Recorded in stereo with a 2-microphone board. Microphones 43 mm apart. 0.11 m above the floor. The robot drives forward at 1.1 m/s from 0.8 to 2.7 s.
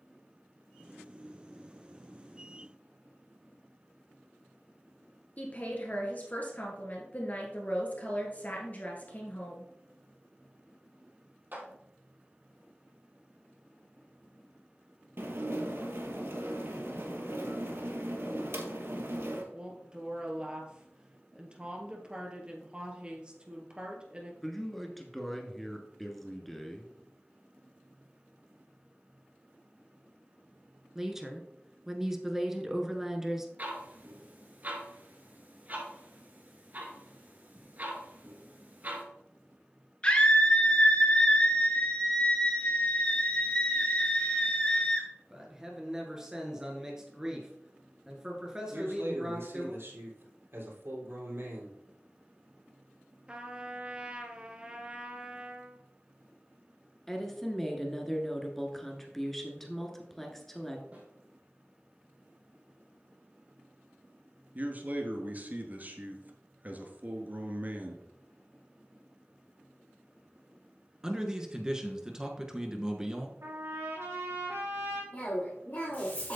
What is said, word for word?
He paid her his first compliment the night the rose-colored satin dress came home. Dora laughed, and Tom departed in hot haste to impart an... Would you like to dine here every day? Later, when these belated overlanders But heaven never sends unmixed grief. And for Professor Lee Bronstill, this youth as a full-grown man. Edison made another notable contribution to multiplex television. Years later, we see this youth as a full-grown man. Under these conditions, the talk between de Morbihan. No, no.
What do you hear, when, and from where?
5.4 s a woman speaking: 35° left (ahead or behind), 1.8 m
11.5 s a clap: 45° right (ahead or behind), 3 m
15.2 s dishes clattering: 60° right (ahead or behind), 1.5 m
19.5 s a woman speaking: 20° right (ahead or behind), 1.8 m
24.4 s a man speaking: 5° left (ahead or behind), 1.2 m
30.9 s a woman speaking: 10° right (ahead or behind), 1.1 m
33.6 s ticking: 40° right (ahead or behind), 1.9 m
40.0 s a scream: 25° left (ahead or behind), 1.2 m
45.3 s a man speaking: 15° right (ahead or behind), 1.6 m
48.7 s a man speaking: 60° right (ahead or behind), 3.5 m
53.3 s a trumpet: 20° right (ahead or behind), 1.1 m
57.1 s a woman speaking: 5° left (ahead or behind), 1.3 m
60.9 s a snare drum: 30° right (ahead or behind), 3.5 m
64.5 s a man speaking: 40° right (ahead or behind), 1.3 m
71.0 s a man speaking: 15° right (ahead or behind), 1.2 m
73.4 s a trumpet: 75° right (ahead or behind), 3.5 m
75.1 s a cough: 50° left (ahead or behind), 4.5 m